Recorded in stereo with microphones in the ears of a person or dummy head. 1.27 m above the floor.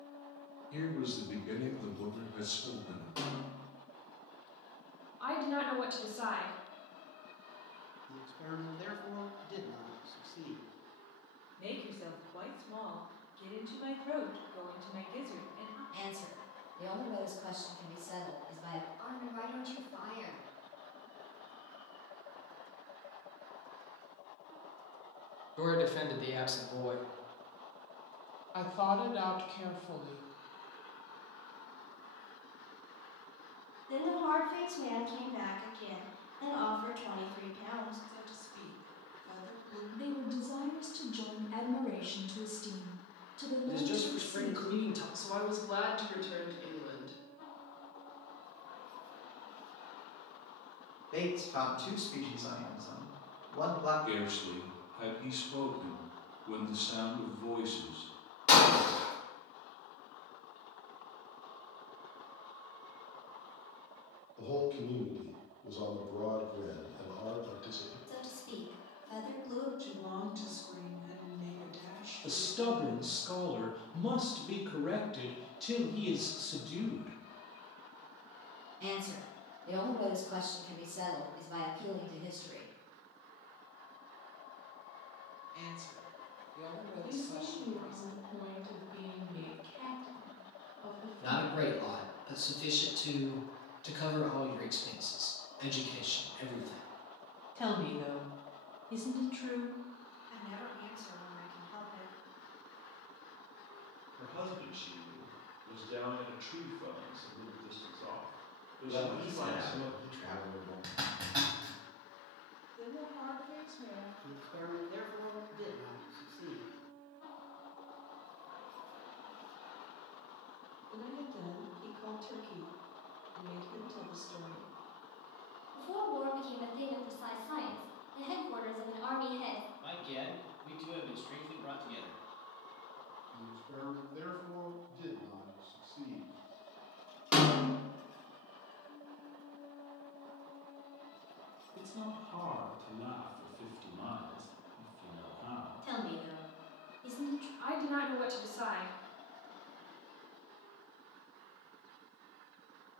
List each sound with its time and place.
0.7 s a man speaking: 45° left (ahead or behind), 1.2 m; by 3.1 s 70° left (ahead or behind), 1.0 m
3.2 s a snare drum: 20° left (ahead or behind), 1.2 m
5.2 s a woman speaking: 10° right (ahead or behind), 0.6 m
8.1 s a man speaking: 45° left (ahead or behind), 0.5 m
11.6 s a woman speaking: 60° left (ahead or behind), 1.3 m
15.9 s a woman speaking: 35° right (ahead or behind), 1.1 m
19.0 s a woman speaking: 45° left (ahead or behind), 1.3 m
25.6 s a man speaking: 35° left (ahead or behind), 0.6 m
28.5 s a woman speaking: 35° left (ahead or behind), 0.5 m
33.9 s a woman speaking: 85° left, 1.8 m
38.1 s a woman speaking: 65° left (ahead or behind), 1.3 m
39.9 s a woman speaking: 45° left (ahead or behind), 0.9 m
43.7 s a man speaking: 50° left (ahead or behind), 1.3 m
45.1 s a woman speaking: 60° left (ahead or behind), 1.0 m
51.1 s a man speaking: 80° left, 1.1 m
54.0 s a man speaking: 55° left (ahead or behind), 1.4 m
58.5 s breaking glass: 40° left (ahead or behind), 1.4 m
64.4 s a man speaking: 80° left, 1.6 m
68.1 s a woman speaking: 50° left (ahead or behind), 1.4 m
69.8 s a woman speaking: 15° right (ahead or behind), 0.7 m
72.2 s a man speaking: centre (ahead or behind), 0.5 m
78.8 s a woman speaking: 55° right (ahead or behind), 0.8 m
85.5 s a woman speaking: 55° left (ahead or behind), 1.6 m
87.0 s a woman speaking: 30° right (ahead or behind), 1.2 m
91.2 s a man speaking: 60° left (ahead or behind), 1.8 m
97.5 s a woman speaking: 10° left (ahead or behind), 0.6 m
100.3 s a woman speaking: 65° left (ahead or behind), 1.6 m
104.2 s a man speaking: 55° right (ahead or behind), 0.6 m
108.9 s a man speaking: 45° left (ahead or behind), 1.4 m
110.8 s a zipper: 20° right (ahead or behind), 0.5 m
112.8 s a woman speaking: 65° left (ahead or behind), 1.6 m
114.2 s a man speaking: 55° right (ahead or behind), 0.6 m
120.9 s a woman speaking: 25° right (ahead or behind), 1.1 m
125.8 s a woman speaking: 65° left (ahead or behind), 1.2 m
129.8 s a man speaking: 5° left (ahead or behind), 1.1 m
133.3 s a man speaking: 50° right (ahead or behind), 0.8 m
137.3 s a snare drum: 5° right (ahead or behind), 0.9 m
141.8 s a man speaking: 35° right (ahead or behind), 0.6 m
145.8 s a woman speaking: 80° left, 1.2 m
147.6 s a woman speaking: 85° right, 0.6 m